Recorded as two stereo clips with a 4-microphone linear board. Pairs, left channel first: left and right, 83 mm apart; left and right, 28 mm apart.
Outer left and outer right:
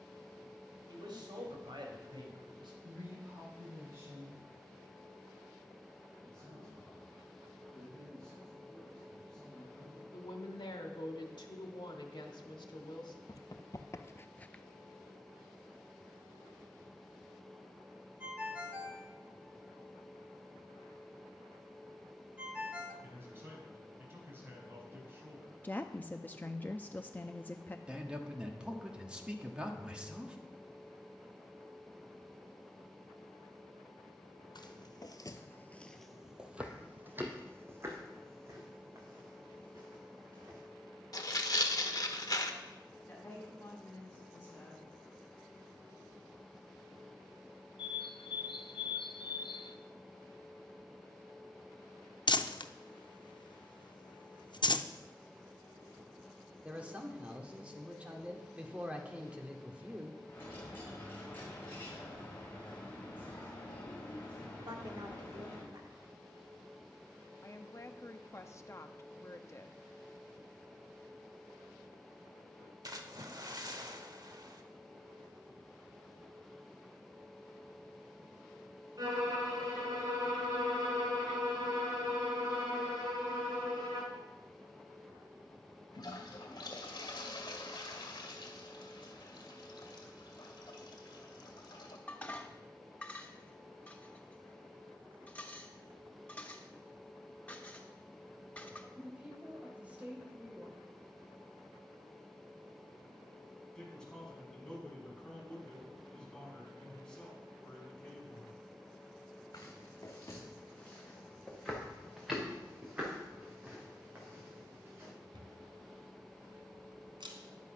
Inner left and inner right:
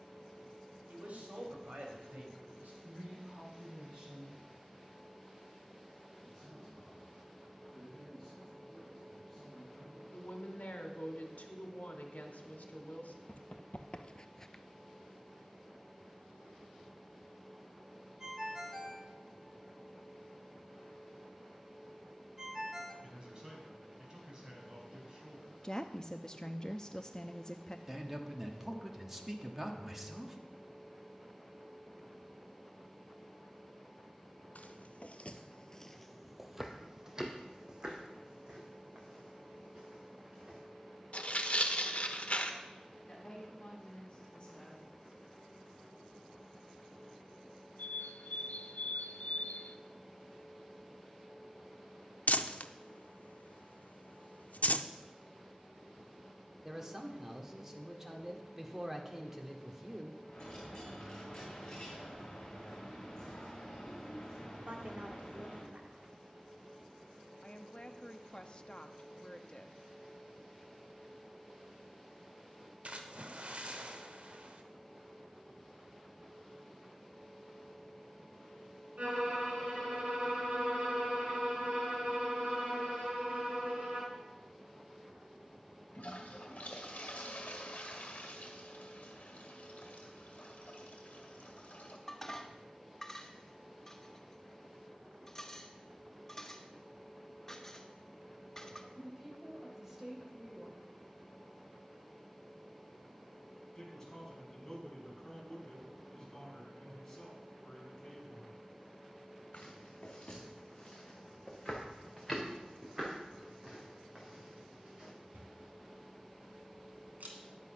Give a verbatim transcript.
It was so bright, I think. Repopulation. The women there voted two to one against Mister Wilson. Jackie, said the stranger, still standing as if pet. Stand up in that pulpit and speak about myself? There are some houses in which I lived before I came to live with you. I am glad the request stopped where it did. Dick was confident that nobody but Colonel Woodville, his daughter, and himself were in the cave with him.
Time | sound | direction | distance
0.9 | a man speaking | 65° right (ahead or behind) | 3.5 m
2.8 | a woman speaking | 30° right (ahead or behind) | 7 m
6.2 | a man speaking | 5° left (ahead or behind) | 5.5 m
10.1 | a woman speaking | 70° left (ahead or behind) | 1.7 m
13.3 | running footsteps | 50° left (ahead or behind) | 1.1 m
18.2 | a ringtone | 20° right (ahead or behind) | 1.3 m
23.0 | a man speaking | 30° right (ahead or behind) | 4.5 m
25.6 | a woman speaking | 25° left (ahead or behind) | 0.5 m
27.9 | a man speaking | 15° right (ahead or behind) | 1.6 m
34.5 | footsteps | 65° left (ahead or behind) | 1.4 m
41.1 | tearing paper | 50° left (ahead or behind) | 1.1 m
43.1 | a woman speaking | 25° left (ahead or behind) | 5.5 m
47.8 | a bird | 75° left (ahead or behind) | 0.6 m
52.3 | crumpling | 70° left (ahead or behind) | 0.5 m
56.6 | a man speaking | 15° right (ahead or behind) | 1.7 m
60.3 | a dropped coin | 25° left (ahead or behind) | 5.5 m
64.6 | a woman speaking | 60° right (ahead or behind) | 2 m
67.4 | a woman speaking | 35° left (ahead or behind) | 0.7 m
72.8 | a splash | 55° right (ahead or behind) | 1.0 m
79.0 | a violin | 55° right (ahead or behind) | 5 m
86.0 | a toilet flushing | 60° left (ahead or behind) | 2 m
92.1 | dishes clattering | 20° left (ahead or behind) | 1.2 m
99.0 | a woman speaking | 15° right (ahead or behind) | 3 m
103.7 | a man speaking | 10° left (ahead or behind) | 5 m
109.5 | footsteps | 45° left (ahead or behind) | 3.5 m
115.3 | a camera shutter | 80° right | 2.5 m